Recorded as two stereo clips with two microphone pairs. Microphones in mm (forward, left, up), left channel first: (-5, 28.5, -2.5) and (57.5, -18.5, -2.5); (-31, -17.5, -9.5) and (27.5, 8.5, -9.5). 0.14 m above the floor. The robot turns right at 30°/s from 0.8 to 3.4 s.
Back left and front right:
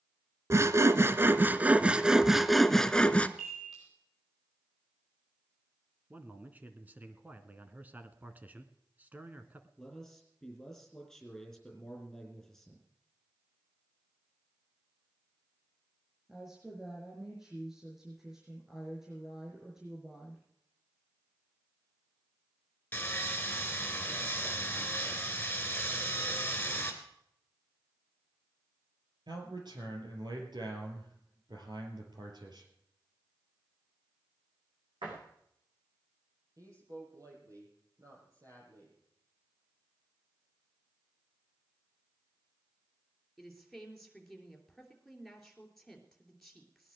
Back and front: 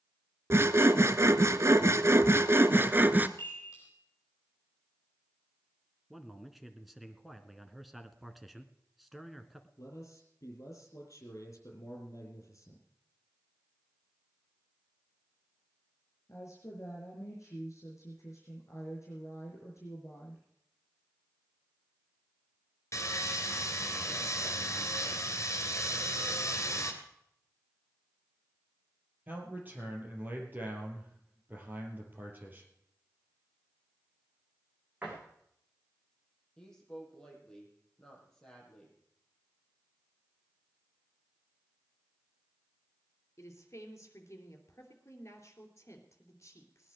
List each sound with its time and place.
0.5 s sawing: straight ahead, 0.6 m; by 3.3 s 75° left, 0.6 m
3.4 s a chime: 115° right, 4.5 m
6.1 s a man speaking: 65° right, 1.1 m
9.8 s a man speaking: 125° right, 4 m
16.3 s a woman speaking: 115° right, 5.5 m
22.9 s sawing: 155° right, 2.5 m
29.3 s a man speaking: 35° right, 3.5 m
35.0 s a door slam: 45° right, 5.5 m
36.6 s a woman speaking: 80° right, 5.5 m
43.4 s a woman speaking: 130° right, 3 m